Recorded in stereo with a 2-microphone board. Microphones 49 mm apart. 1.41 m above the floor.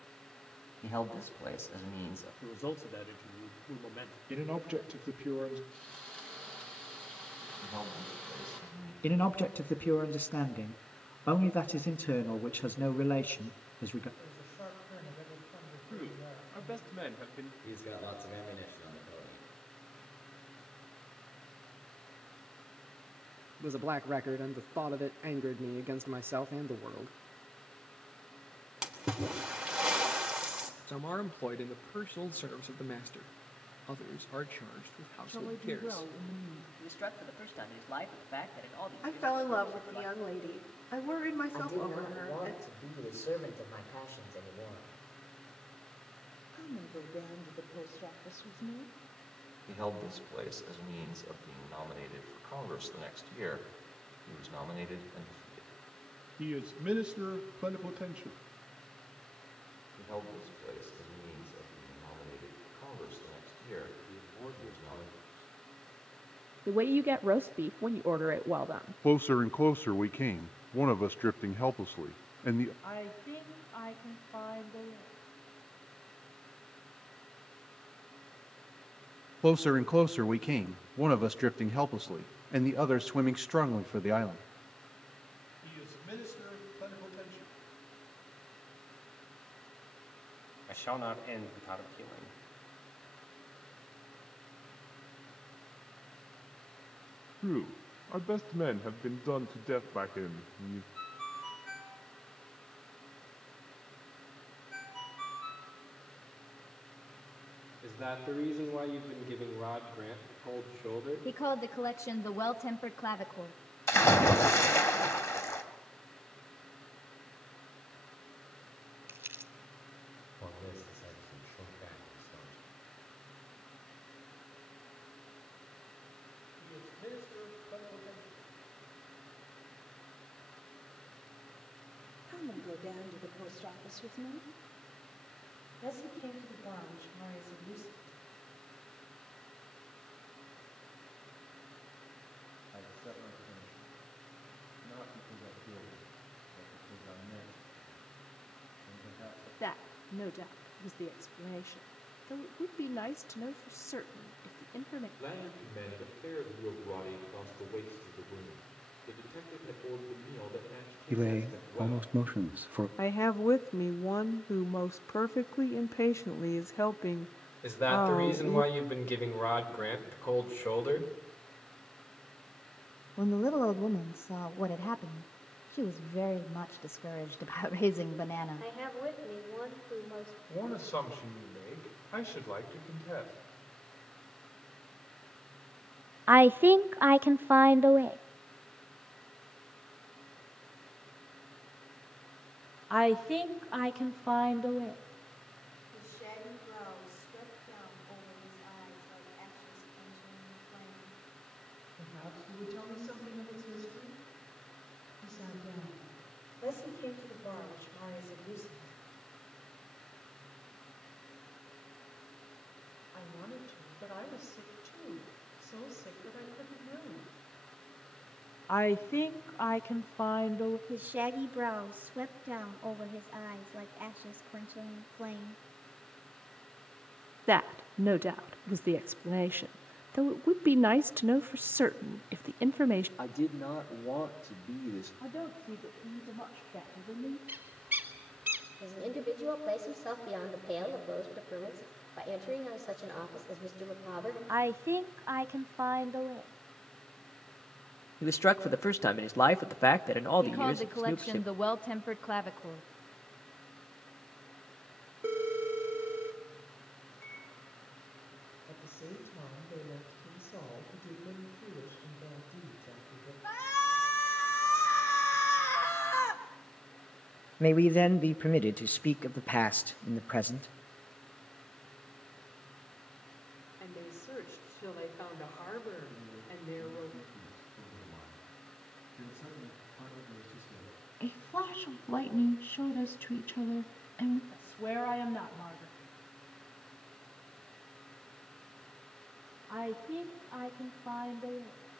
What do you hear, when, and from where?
0.8 s a man speaking: 65° left (ahead or behind), 3 m
2.4 s a man speaking: 70° left (ahead or behind), 1.7 m
4.3 s a man speaking: 20° right (ahead or behind), 2.5 m
5.7 s sawing: 20° left (ahead or behind), 10 m
7.6 s a man speaking: 25° left (ahead or behind), 9.5 m
9.0 s a man speaking: 45° left (ahead or behind), 1.7 m
14.2 s a man speaking: 70° left (ahead or behind), 4.5 m
15.9 s a man speaking: 15° left (ahead or behind), 2.5 m
17.6 s a man speaking: 60° left (ahead or behind), 4.5 m
23.6 s a man speaking: 55° right (ahead or behind), 0.7 m
28.8 s a splash: 10° right (ahead or behind), 3.5 m
30.9 s a man speaking: 40° left (ahead or behind), 1.4 m
35.3 s a woman speaking: 25° left (ahead or behind), 3 m
36.8 s a man speaking: 60° left (ahead or behind), 2.5 m
39.0 s a woman speaking: 50° left (ahead or behind), 3.5 m
41.5 s a man speaking: 80° left, 5.5 m
46.5 s a woman speaking: 80° left, 3 m
49.7 s a man speaking: 10° left (ahead or behind), 5.5 m
56.4 s a man speaking: 20° right (ahead or behind), 1.7 m
60.0 s a man speaking: 50° left (ahead or behind), 6 m
64.1 s a man speaking: 80° left, 4.5 m
66.7 s a woman speaking: 45° right (ahead or behind), 0.5 m
69.0 s a man speaking: 45° left (ahead or behind), 0.5 m
72.8 s a woman speaking: 65° left (ahead or behind), 2.5 m
79.4 s a man speaking: 5° right (ahead or behind), 0.9 m
85.6 s a man speaking: 75° left (ahead or behind), 7.5 m
90.7 s a man speaking: 65° left (ahead or behind), 2.5 m
97.4 s a man speaking: 15° left (ahead or behind), 0.9 m
101.0 s a ringtone: 20° left (ahead or behind), 8 m
107.8 s a man speaking: 5° left (ahead or behind), 4.5 m
111.2 s a woman speaking: 75° left (ahead or behind), 1.3 m
113.9 s a splash: 75° left (ahead or behind), 3 m
119.1 s crumpling: 55° right (ahead or behind), 1.6 m
120.4 s a man speaking: 75° left (ahead or behind), 4.5 m
126.6 s a man speaking: 80° left, 6 m
132.3 s a woman speaking: 10° left (ahead or behind), 4.5 m
135.8 s a woman speaking: 65° left (ahead or behind), 9 m
142.7 s a man speaking: 25° left (ahead or behind), 6.5 m
149.6 s a woman speaking: 80° left, 1.2 m
155.2 s a man speaking: 85° left, 5.5 m
161.1 s a man speaking: 35° right (ahead or behind), 1.2 m
163.0 s a woman speaking: 75° left (ahead or behind), 0.8 m
167.6 s a man speaking: 55° left (ahead or behind), 5 m
173.2 s a woman speaking: 60° left (ahead or behind), 1.3 m
178.6 s a woman speaking: 15° left (ahead or behind), 5.5 m
180.5 s a man speaking: 60° left (ahead or behind), 5 m
186.3 s a woman speaking: 45° right (ahead or behind), 0.6 m
192.9 s a woman speaking: centre (ahead or behind), 1.9 m
195.9 s a woman speaking: 90° left, 8 m
202.0 s a woman speaking: 10° left (ahead or behind), 8.5 m
206.6 s a woman speaking: 80° left, 8 m
213.1 s a woman speaking: 70° left (ahead or behind), 6.5 m
218.7 s a woman speaking: 60° left (ahead or behind), 1.0 m
220.9 s a woman speaking: 35° right (ahead or behind), 1.9 m
227.5 s a woman speaking: 50° right (ahead or behind), 0.7 m
233.2 s a man speaking: 75° left (ahead or behind), 3 m
235.2 s a woman speaking: 40° left (ahead or behind), 4 m
237.5 s a bird: 35° right (ahead or behind), 3.5 m
238.8 s a woman speaking: centre (ahead or behind), 4.5 m
244.5 s a woman speaking: 60° right (ahead or behind), 0.7 m
248.2 s a man speaking: 80° left, 1.1 m
250.4 s a woman speaking: 25° left (ahead or behind), 0.9 m
255.2 s a phone ringing: 45° right (ahead or behind), 1.7 m
257.2 s a microwave: 70° left (ahead or behind), 8 m
258.7 s a woman speaking: 55° left (ahead or behind), 6.5 m
263.4 s a shout: 60° left (ahead or behind), 3.5 m
267.6 s a man speaking: 35° left (ahead or behind), 1.0 m
273.8 s a woman speaking: 75° left (ahead or behind), 3.5 m
276.1 s a man speaking: 50° left (ahead or behind), 9 m
281.2 s a woman speaking: 55° left (ahead or behind), 2.0 m
284.5 s a woman speaking: 45° left (ahead or behind), 3 m
289.7 s a woman speaking: 10° right (ahead or behind), 2.5 m